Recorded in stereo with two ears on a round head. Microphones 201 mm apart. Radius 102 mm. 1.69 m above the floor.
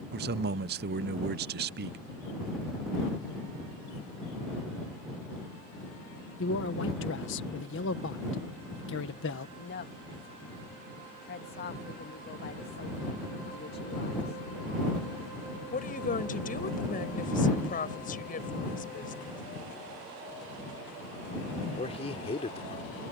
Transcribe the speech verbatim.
For some moments there were no words to speak. He wore a white dress with a yellow bonnet and carried a bell. No. Tread softly when you go by the sacred which it was. What are you going to do with the magnificent profits you get from this business? For he hated them.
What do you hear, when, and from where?
0.1 s a man speaking: 45° right (ahead or behind)
6.4 s a man speaking: 55° left (ahead or behind)
9.6 s a woman speaking: 50° left (ahead or behind)
15.7 s a woman speaking: 40° left (ahead or behind)
21.8 s a man speaking: 30° left (ahead or behind)